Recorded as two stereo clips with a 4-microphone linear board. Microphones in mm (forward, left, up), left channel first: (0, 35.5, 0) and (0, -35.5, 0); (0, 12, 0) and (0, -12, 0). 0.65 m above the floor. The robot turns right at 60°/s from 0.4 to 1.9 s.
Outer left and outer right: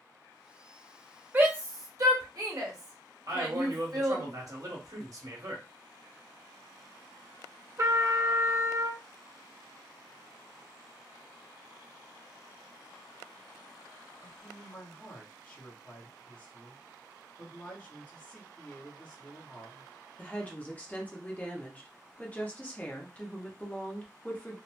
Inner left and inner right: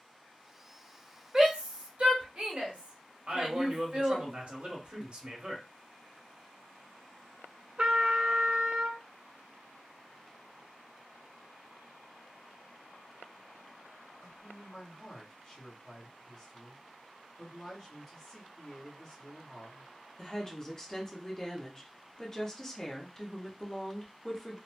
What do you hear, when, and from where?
1.3 s a shout: 25° right (ahead or behind), 1.4 m; by 4.3 s 55° right (ahead or behind), 1.4 m
3.3 s a man speaking: 55° right (ahead or behind), 1.4 m
7.8 s a trumpet: 50° right (ahead or behind), 1.0 m
14.2 s a man speaking: 15° left (ahead or behind), 1.4 m
20.2 s a woman speaking: 20° left (ahead or behind), 0.9 m